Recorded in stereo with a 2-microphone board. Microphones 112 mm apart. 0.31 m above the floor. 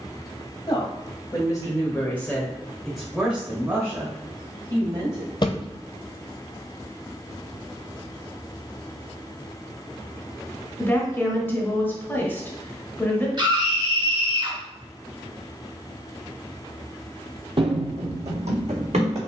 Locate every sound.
0.7 s a woman speaking: 40° left (ahead or behind), 1.7 m; by 5.3 s 40° right (ahead or behind), 1.9 m
5.4 s a thud: 45° left (ahead or behind), 0.5 m
10.8 s a woman speaking: 15° left (ahead or behind), 1.0 m
13.4 s a scream: 45° right (ahead or behind), 1.5 m
17.6 s running footsteps: 50° right (ahead or behind), 0.6 m; by 19.2 s 75° right (ahead or behind), 1.8 m